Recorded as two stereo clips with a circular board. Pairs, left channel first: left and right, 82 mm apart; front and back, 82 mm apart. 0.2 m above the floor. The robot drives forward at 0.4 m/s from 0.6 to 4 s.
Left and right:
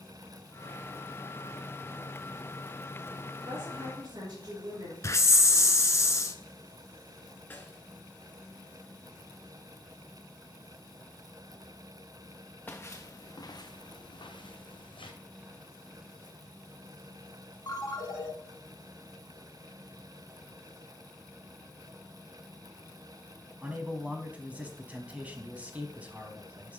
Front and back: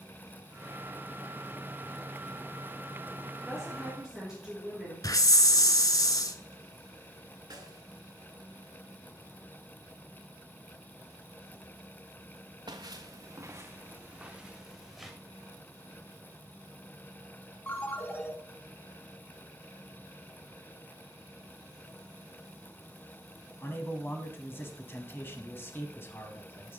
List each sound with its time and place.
3.5 s a woman speaking: 95° right, 3 m; by 4.9 s 100° right, 3 m
5.0 s a hiss: 40° left, 0.5 m
7.5 s a snare drum: 155° left, 1.3 m
12.7 s footsteps: 160° left, 0.9 m; by 15.1 s 90° left, 1.6 m
17.7 s a ringtone: 60° left, 1.3 m
23.6 s a man speaking: 30° right, 1.2 m